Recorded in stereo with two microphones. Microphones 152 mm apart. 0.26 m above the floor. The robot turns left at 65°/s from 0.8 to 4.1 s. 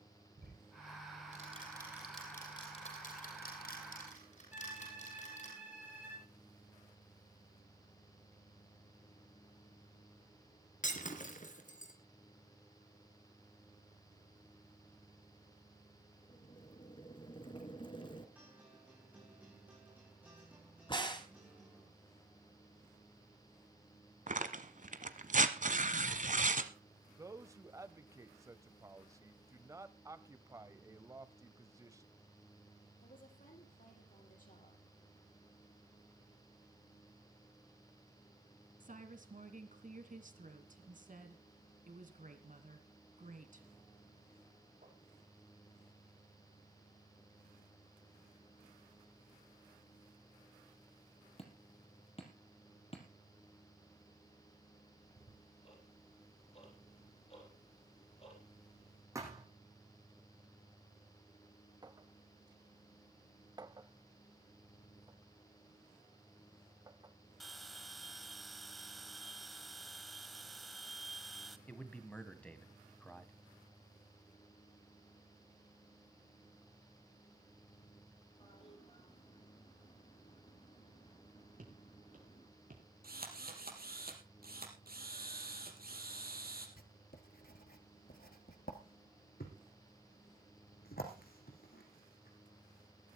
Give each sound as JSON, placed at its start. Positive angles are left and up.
{"t": 0.4, "sound": "ticking", "side_deg": -85, "distance_m": 8.0}
{"t": 4.5, "sound": "a violin", "side_deg": -10, "distance_m": 6.0}
{"t": 10.8, "sound": "breaking glass", "side_deg": 55, "distance_m": 2.5}
{"t": 16.3, "sound": "boiling", "side_deg": 35, "distance_m": 2.0}
{"t": 18.4, "sound": "a guitar", "side_deg": -10, "distance_m": 6.5}
{"t": 20.9, "sound": "a crack", "side_deg": 30, "distance_m": 2.5}
{"t": 24.3, "sound": "tearing paper", "side_deg": -60, "distance_m": 1.1}
{"t": 27.2, "sound": "a man speaking", "side_deg": -20, "distance_m": 0.9}
{"t": 33.0, "sound": "a woman speaking", "side_deg": 60, "distance_m": 7.0}
{"t": 38.8, "sound": "a woman speaking", "side_deg": -60, "distance_m": 2.5}
{"t": 44.8, "sound": "tapping", "side_deg": -70, "distance_m": 7.0}
{"t": 51.4, "sound": "hammering", "side_deg": 40, "distance_m": 3.0}
{"t": 55.0, "sound": "ticking", "side_deg": 40, "distance_m": 7.0}
{"t": 59.1, "sound": "a thud", "side_deg": -20, "distance_m": 6.0}
{"t": 61.8, "sound": "a clink", "side_deg": -25, "distance_m": 0.8}
{"t": 67.4, "sound": "a bell", "side_deg": 0, "distance_m": 1.1}
{"t": 71.7, "sound": "a man speaking", "side_deg": 10, "distance_m": 1.7}
{"t": 78.4, "sound": "a toilet flushing", "side_deg": 35, "distance_m": 4.0}
{"t": 81.6, "sound": "footsteps", "side_deg": -65, "distance_m": 6.0}
{"t": 83.0, "sound": "a drill", "side_deg": -80, "distance_m": 4.5}
{"t": 86.8, "sound": "writing", "side_deg": 80, "distance_m": 1.5}
{"t": 89.4, "sound": "a thud", "side_deg": 85, "distance_m": 4.0}